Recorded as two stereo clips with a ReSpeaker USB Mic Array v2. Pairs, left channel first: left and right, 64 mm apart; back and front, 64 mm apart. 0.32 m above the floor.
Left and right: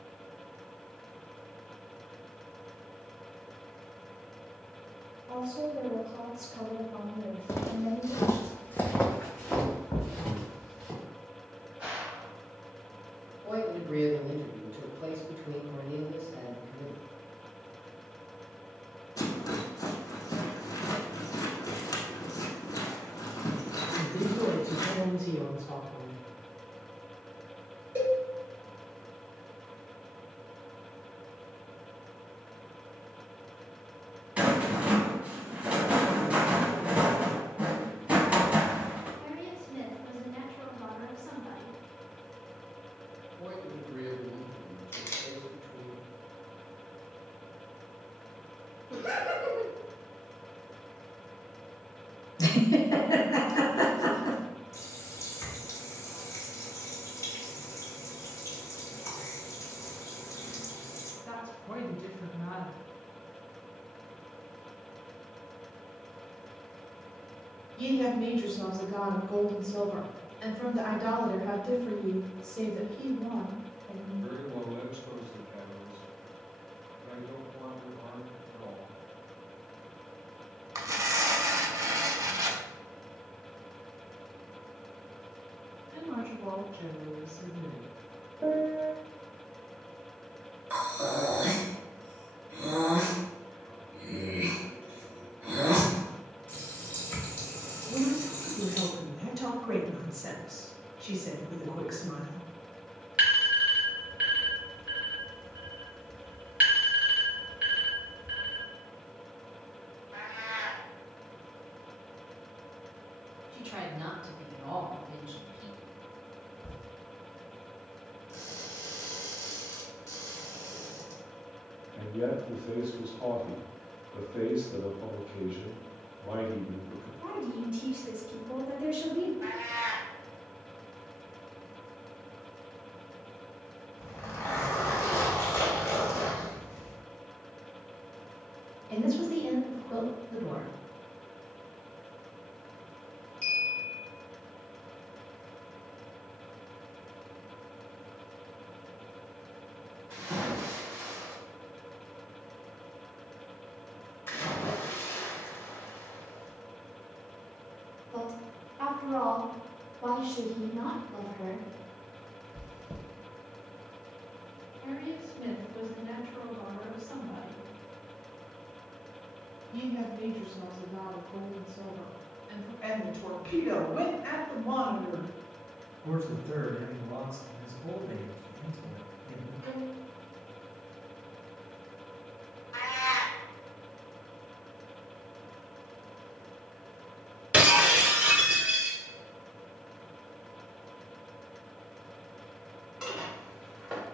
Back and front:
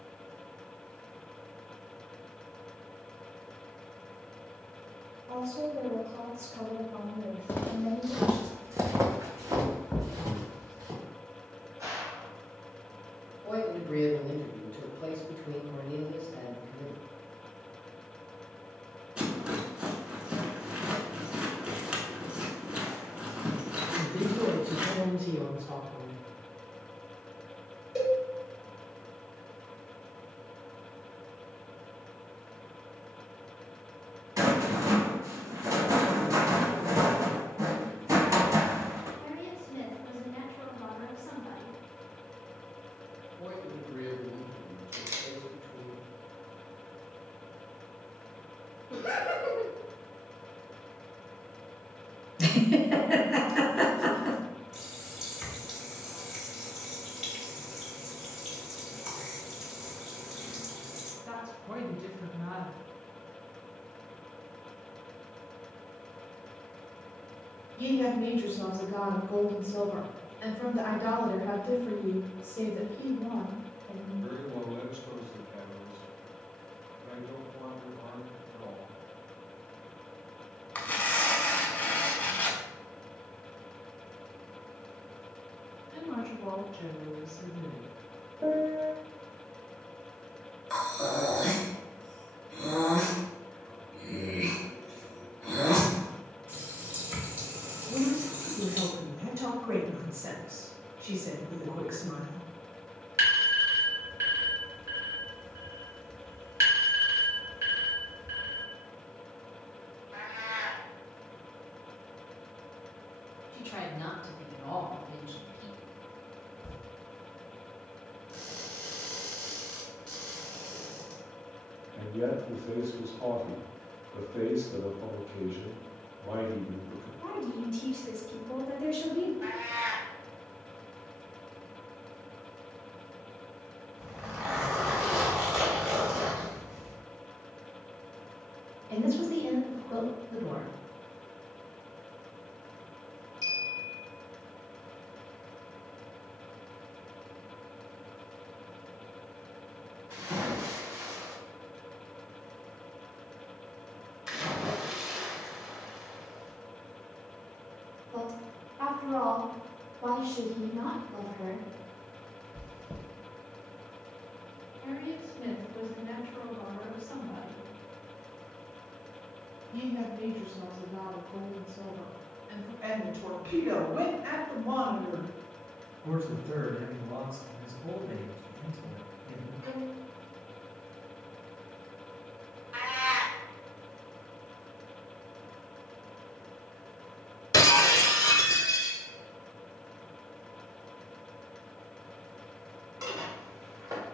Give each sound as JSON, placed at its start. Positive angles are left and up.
{"t": 5.3, "sound": "a woman speaking", "azimuth_deg": -20, "distance_m": 1.8}
{"t": 7.5, "sound": "footsteps", "azimuth_deg": 130, "distance_m": 0.6}
{"t": 9.9, "sound": "a thud", "azimuth_deg": 105, "distance_m": 1.3}
{"t": 11.8, "sound": "a gunshot", "azimuth_deg": -20, "distance_m": 1.5}
{"t": 13.4, "sound": "a man speaking", "azimuth_deg": -125, "distance_m": 1.2}
{"t": 19.2, "sound": "a rattle", "azimuth_deg": 75, "distance_m": 0.8}
{"t": 23.9, "sound": "a man speaking", "azimuth_deg": 60, "distance_m": 1.1}
{"t": 27.9, "sound": "a cowbell", "azimuth_deg": -70, "distance_m": 1.5}
{"t": 34.4, "sound": "a rattle", "azimuth_deg": -20, "distance_m": 0.9}
{"t": 39.2, "sound": "a woman speaking", "azimuth_deg": 175, "distance_m": 1.1}
{"t": 43.4, "sound": "a man speaking", "azimuth_deg": -150, "distance_m": 1.1}
{"t": 44.9, "sound": "a camera shutter", "azimuth_deg": 40, "distance_m": 0.7}
{"t": 48.9, "sound": "laughter", "azimuth_deg": -160, "distance_m": 0.9}
{"t": 52.4, "sound": "a giggle", "azimuth_deg": 90, "distance_m": 1.2}
{"t": 54.7, "sound": "a running tap", "azimuth_deg": 85, "distance_m": 1.1}
{"t": 61.2, "sound": "a woman speaking", "azimuth_deg": 50, "distance_m": 0.9}
{"t": 67.8, "sound": "a woman speaking", "azimuth_deg": 160, "distance_m": 1.0}
{"t": 74.2, "sound": "a man speaking", "azimuth_deg": -50, "distance_m": 0.9}
{"t": 80.8, "sound": "tearing paper", "azimuth_deg": -120, "distance_m": 0.5}
{"t": 85.9, "sound": "a woman speaking", "azimuth_deg": -100, "distance_m": 1.3}
{"t": 88.4, "sound": "a piano", "azimuth_deg": -30, "distance_m": 0.5}
{"t": 90.7, "sound": "breathing", "azimuth_deg": -105, "distance_m": 1.2}
{"t": 96.5, "sound": "a running tap", "azimuth_deg": 40, "distance_m": 1.0}
{"t": 97.9, "sound": "a woman speaking", "azimuth_deg": 5, "distance_m": 1.4}
{"t": 103.2, "sound": "an alarm", "azimuth_deg": -25, "distance_m": 1.2}
{"t": 110.1, "sound": "a cat meowing", "azimuth_deg": -45, "distance_m": 1.6}
{"t": 113.5, "sound": "a woman speaking", "azimuth_deg": -145, "distance_m": 1.3}
{"t": 116.6, "sound": "a toilet flushing", "azimuth_deg": 90, "distance_m": 0.9}
{"t": 118.3, "sound": "crushing", "azimuth_deg": 110, "distance_m": 1.4}
{"t": 122.0, "sound": "a man speaking", "azimuth_deg": -20, "distance_m": 1.7}
{"t": 127.2, "sound": "a woman speaking", "azimuth_deg": -130, "distance_m": 1.0}
{"t": 129.4, "sound": "a cat meowing", "azimuth_deg": -50, "distance_m": 0.8}
{"t": 134.0, "sound": "a zipper", "azimuth_deg": 75, "distance_m": 1.3}
{"t": 138.9, "sound": "a woman speaking", "azimuth_deg": 20, "distance_m": 1.7}
{"t": 143.4, "sound": "a clink", "azimuth_deg": 20, "distance_m": 1.5}
{"t": 150.1, "sound": "a splash", "azimuth_deg": -45, "distance_m": 1.6}
{"t": 154.3, "sound": "a splash", "azimuth_deg": 75, "distance_m": 0.5}
{"t": 158.1, "sound": "a woman speaking", "azimuth_deg": -5, "distance_m": 1.9}
{"t": 162.6, "sound": "chewing", "azimuth_deg": -35, "distance_m": 0.6}
{"t": 164.8, "sound": "a woman speaking", "azimuth_deg": 170, "distance_m": 1.5}
{"t": 169.7, "sound": "a woman speaking", "azimuth_deg": -5, "distance_m": 1.7}
{"t": 172.8, "sound": "a woman speaking", "azimuth_deg": 25, "distance_m": 1.5}
{"t": 176.0, "sound": "a man speaking", "azimuth_deg": -50, "distance_m": 1.9}
{"t": 179.6, "sound": "a violin", "azimuth_deg": -40, "distance_m": 1.1}
{"t": 182.7, "sound": "a cat meowing", "azimuth_deg": 65, "distance_m": 0.7}
{"t": 187.5, "sound": "breaking glass", "azimuth_deg": -160, "distance_m": 0.9}
{"t": 193.0, "sound": "dishes clattering", "azimuth_deg": -10, "distance_m": 2.0}